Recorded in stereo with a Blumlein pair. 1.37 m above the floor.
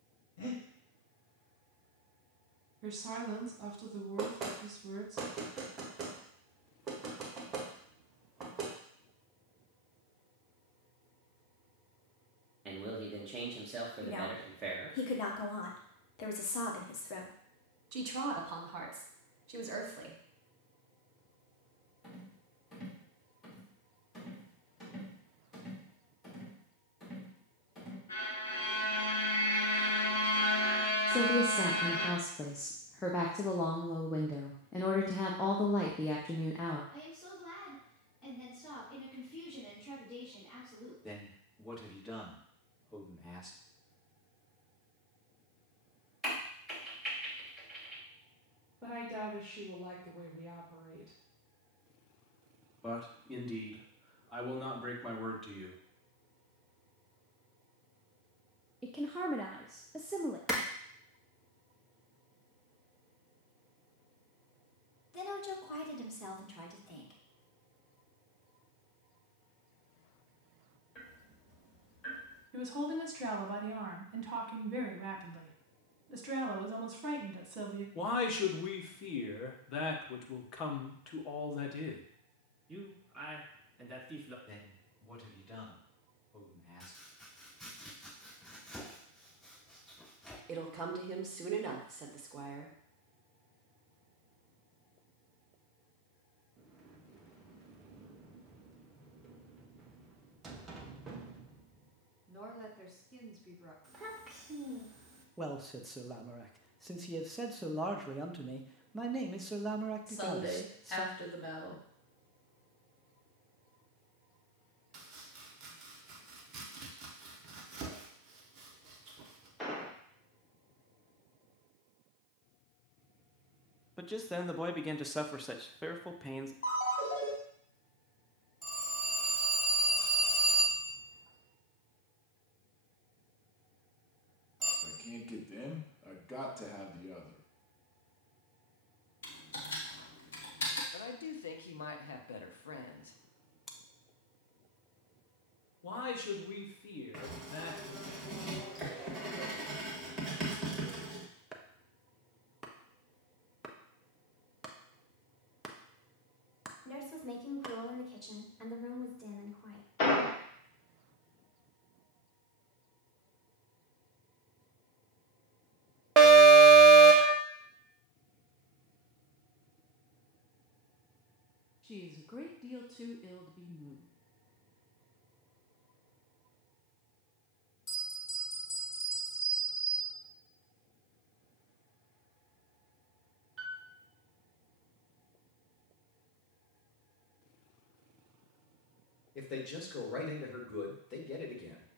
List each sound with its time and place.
0.4 s breathing: 55° left, 1.2 m
2.8 s a woman speaking: 30° right, 1.6 m
4.2 s knocking: 20° right, 1.5 m
12.7 s a man speaking: 15° right, 1.1 m
14.0 s a woman speaking: 40° left, 0.9 m
17.9 s a woman speaking: 40° right, 1.4 m
22.0 s a rattle: 10° left, 2.5 m
28.1 s a violin: 65° left, 1.1 m
31.1 s a woman speaking: 15° left, 0.7 m
36.9 s a woman speaking: 10° left, 2.5 m
41.0 s a man speaking: 5° left, 1.8 m
46.2 s a crack: 5° right, 2.5 m
48.8 s a woman speaking: 15° right, 1.7 m
52.8 s a man speaking: 5° left, 2.0 m
58.8 s a woman speaking: 5° right, 0.5 m
60.5 s a clap: 5° left, 1.3 m
65.1 s a woman speaking: 25° left, 1.6 m
71.0 s ticking: 25° left, 2 m
72.5 s a woman speaking: 35° right, 1.5 m
78.0 s a man speaking: 35° left, 1.0 m
82.7 s a man speaking: 15° right, 2.5 m
84.5 s a man speaking: 20° left, 2.5 m
86.8 s chopping: 5° left, 2.5 m
90.5 s a woman speaking: 30° right, 1.3 m
96.6 s a sliding door: 20° right, 0.7 m
102.3 s a woman speaking: 10° right, 2.5 m
103.8 s a child speaking: 10° right, 1.8 m
105.4 s a man speaking: 5° right, 0.8 m
110.1 s a woman speaking: 30° left, 2.5 m
114.9 s chopping: 30° right, 1.0 m
119.6 s an explosion: 5° left, 1.8 m
124.0 s a man speaking: straight ahead, 0.6 m
126.6 s a ringtone: 65° left, 1.2 m
128.6 s a phone ringing: 5° right, 3 m
134.8 s a man speaking: 5° left, 1.5 m
139.2 s typing on a keyboard: 65° left, 0.9 m
140.9 s a woman speaking: 65° left, 0.6 m
143.7 s chewing: 10° left, 0.6 m
145.8 s a man speaking: 50° left, 1.1 m
147.1 s writing: 15° right, 1.8 m
151.5 s chopping: 5° right, 0.7 m
156.8 s a woman speaking: straight ahead, 3 m
160.0 s an explosion: 40° left, 1.0 m
166.2 s an alarm: 30° right, 0.8 m
171.8 s a woman speaking: 10° left, 0.6 m
177.9 s a bell: 30° left, 1.6 m
183.6 s a piano: 10° right, 1.3 m
189.3 s a man speaking: 30° left, 1.5 m